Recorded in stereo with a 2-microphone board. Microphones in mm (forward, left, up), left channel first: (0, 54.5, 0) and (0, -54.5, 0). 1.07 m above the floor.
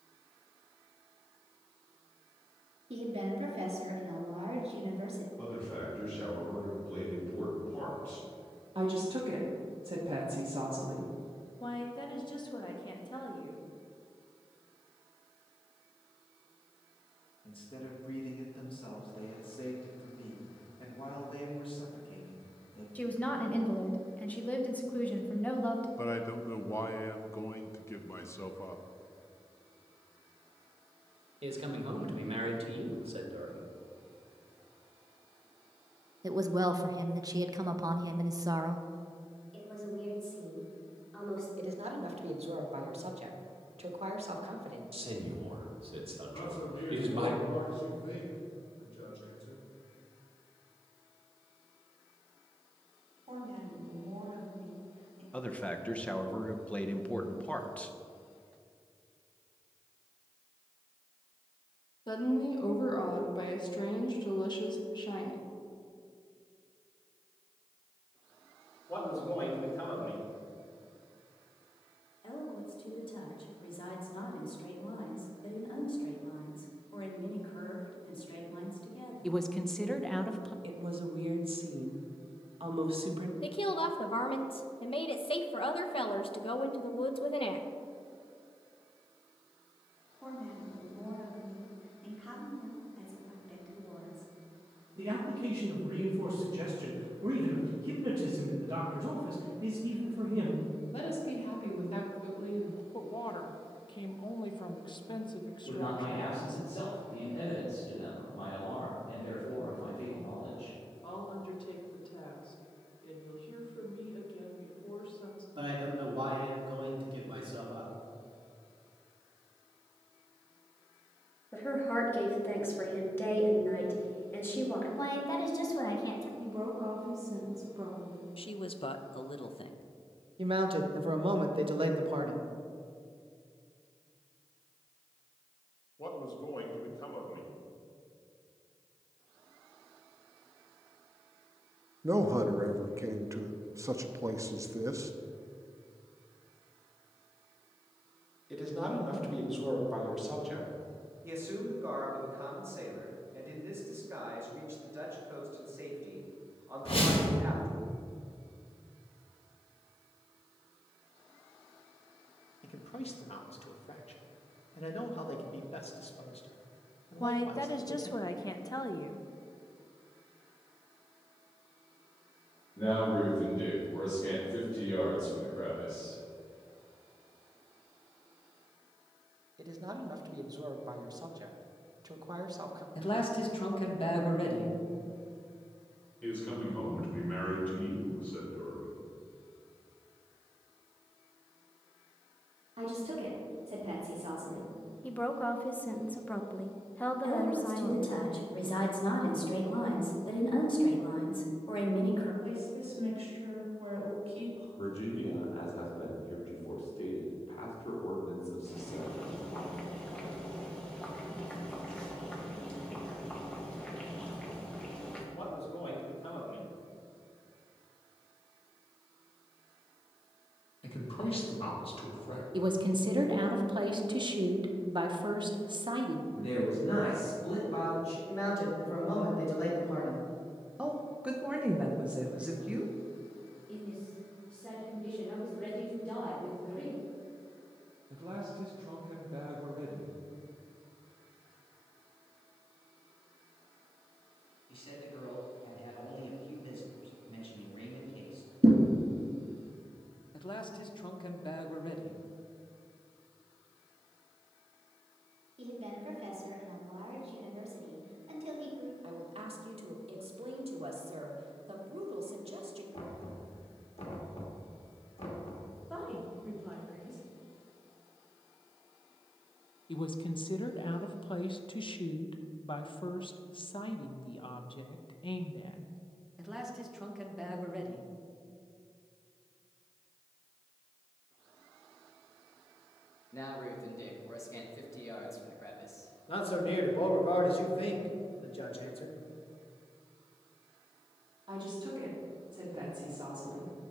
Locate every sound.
2.9 s a woman speaking: 80° right, 2.5 m
5.4 s a man speaking: 20° left (ahead or behind), 3.5 m
8.8 s a woman speaking: 55° right (ahead or behind), 1.2 m
11.6 s a woman speaking: 45° left (ahead or behind), 1.3 m
17.4 s a man speaking: 55° left (ahead or behind), 1.8 m
22.9 s a woman speaking: 15° left (ahead or behind), 0.9 m
26.0 s a man speaking: 25° left (ahead or behind), 0.6 m
31.4 s a man speaking: 70° right (ahead or behind), 1.2 m
36.2 s a woman speaking: 35° right (ahead or behind), 0.5 m
39.5 s a woman speaking: 5° left (ahead or behind), 3 m
41.6 s a man speaking: 80° right, 1.2 m
44.9 s a man speaking: 65° right (ahead or behind), 1.6 m
46.3 s a man speaking: 65° left (ahead or behind), 3.5 m
53.3 s a woman speaking: 85° right, 2.5 m
55.3 s a man speaking: 10° left (ahead or behind), 0.7 m
62.1 s a woman speaking: 45° left (ahead or behind), 1.3 m
68.9 s a man speaking: 30° left (ahead or behind), 3 m
72.2 s a woman speaking: 55° left (ahead or behind), 1.9 m
79.2 s a woman speaking: 5° left (ahead or behind), 0.7 m
80.6 s a woman speaking: 60° right (ahead or behind), 1.0 m
83.4 s a woman speaking: 55° left (ahead or behind), 0.7 m
90.2 s a woman speaking: 5° left (ahead or behind), 2 m
95.0 s a man speaking: 40° right (ahead or behind), 1.6 m
100.9 s a woman speaking: 70° left (ahead or behind), 2 m
102.9 s a woman speaking: 45° left (ahead or behind), 0.8 m
105.7 s a man speaking: 80° left, 2.5 m
111.0 s a woman speaking: 55° left (ahead or behind), 1.8 m
115.5 s a man speaking: 55° right (ahead or behind), 2.5 m
121.5 s a woman speaking: 20° left (ahead or behind), 1.7 m
125.0 s a woman speaking: 35° left (ahead or behind), 1.4 m
126.4 s a woman speaking: 30° right (ahead or behind), 1.3 m
128.4 s a man speaking: 60° left (ahead or behind), 0.5 m
130.4 s a man speaking: 55° right (ahead or behind), 0.8 m
136.0 s a man speaking: 40° left (ahead or behind), 1.3 m
142.0 s a man speaking: 30° right (ahead or behind), 0.6 m
148.5 s a man speaking: centre (ahead or behind), 2 m
151.2 s a man speaking: 20° right (ahead or behind), 2 m
156.8 s a whoosh: 60° left (ahead or behind), 1.4 m
162.6 s a man speaking: 75° left (ahead or behind), 1.2 m
167.2 s a woman speaking: 35° left (ahead or behind), 0.6 m
172.8 s a man speaking: 40° left (ahead or behind), 2.5 m
179.6 s a man speaking: 35° right (ahead or behind), 0.9 m
182.9 s a man speaking: 55° left (ahead or behind), 1.4 m
186.2 s a man speaking: 15° left (ahead or behind), 3.5 m
192.8 s a woman speaking: 75° right (ahead or behind), 1.7 m
195.0 s a woman speaking: 15° left (ahead or behind), 0.7 m
197.2 s a woman speaking: 50° left (ahead or behind), 2.0 m
202.4 s a woman speaking: 75° right (ahead or behind), 3 m
204.8 s a man speaking: 80° left, 2.5 m
208.7 s boiling: 10° left (ahead or behind), 1.5 m
215.3 s a man speaking: 70° left (ahead or behind), 2.5 m
220.8 s a man speaking: 60° left (ahead or behind), 2.0 m
222.5 s a woman speaking: 45° right (ahead or behind), 0.9 m
226.3 s a man speaking: 80° left, 3 m
228.3 s a man speaking: 25° left (ahead or behind), 3 m
230.8 s a woman speaking: 10° right (ahead or behind), 0.7 m
233.7 s a woman speaking: 10° left (ahead or behind), 2 m
238.1 s a man speaking: 45° right (ahead or behind), 1.0 m
244.7 s a man speaking: 70° left (ahead or behind), 3 m
248.6 s a thud: 75° right (ahead or behind), 3 m
250.3 s a man speaking: 50° left (ahead or behind), 0.8 m
255.6 s a woman speaking: 80° right, 2.5 m
259.0 s a woman speaking: 70° right (ahead or behind), 1.5 m
262.9 s knocking: 75° left (ahead or behind), 1.5 m
265.9 s a woman speaking: centre (ahead or behind), 2.5 m
269.9 s a woman speaking: 50° left (ahead or behind), 0.6 m
276.4 s a man speaking: centre (ahead or behind), 1.3 m
283.3 s a man speaking: 30° left (ahead or behind), 1.4 m
286.3 s a man speaking: 60° left (ahead or behind), 1.3 m
291.5 s a woman speaking: 45° right (ahead or behind), 2.5 m